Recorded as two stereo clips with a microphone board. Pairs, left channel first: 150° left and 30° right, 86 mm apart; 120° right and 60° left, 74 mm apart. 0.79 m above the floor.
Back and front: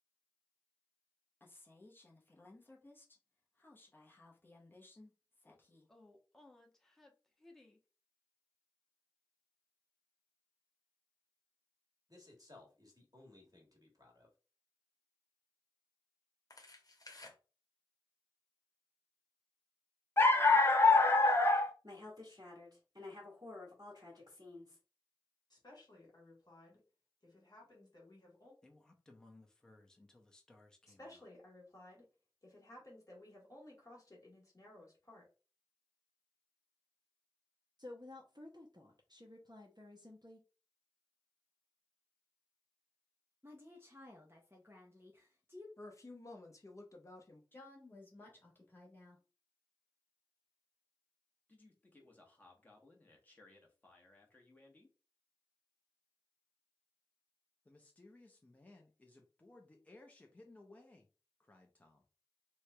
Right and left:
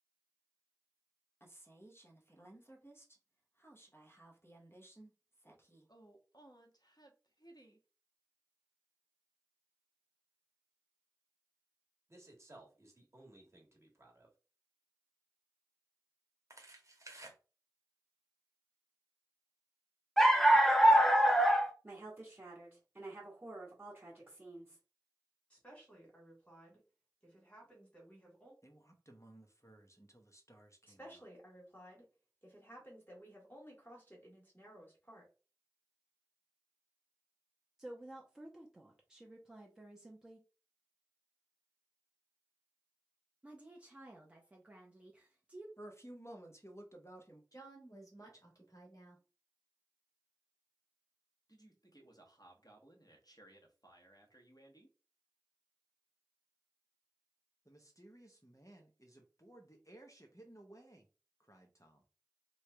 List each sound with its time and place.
1.4 s a woman speaking: 155° right, 0.8 m
5.9 s a woman speaking: 125° right, 0.8 m
12.1 s a man speaking: 10° left, 1.2 m
16.5 s tearing paper: 105° left, 0.8 m
20.2 s a dog barking: 160° left, 0.5 m
21.8 s a woman speaking: 5° right, 1.2 m
25.5 s a woman speaking: 170° left, 1.7 m
28.6 s a man speaking: 130° right, 0.7 m
30.9 s a woman speaking: 175° right, 1.5 m
37.8 s a woman speaking: 20° right, 0.6 m
43.4 s a woman speaking: 5° left, 0.6 m
45.8 s a woman speaking: 165° right, 0.7 m
47.5 s a woman speaking: 150° right, 1.5 m
51.5 s a man speaking: 140° right, 1.0 m
57.6 s a man speaking: 145° right, 0.5 m